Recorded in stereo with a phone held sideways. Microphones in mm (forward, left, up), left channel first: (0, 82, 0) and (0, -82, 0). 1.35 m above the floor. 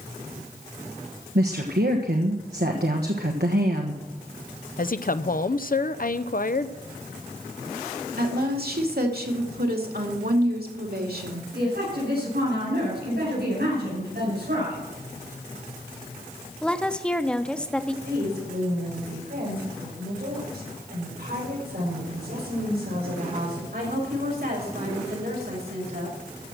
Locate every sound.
1.4 s a woman speaking: 75° right (ahead or behind), 1.3 m
4.8 s a woman speaking: 60° left (ahead or behind), 0.5 m
8.2 s a woman speaking: 70° right (ahead or behind), 2.5 m
11.5 s a woman speaking: 80° right, 6 m
16.6 s a woman speaking: 5° left (ahead or behind), 0.9 m
18.0 s a woman speaking: 90° right, 6.5 m
23.7 s a woman speaking: 70° right (ahead or behind), 5.5 m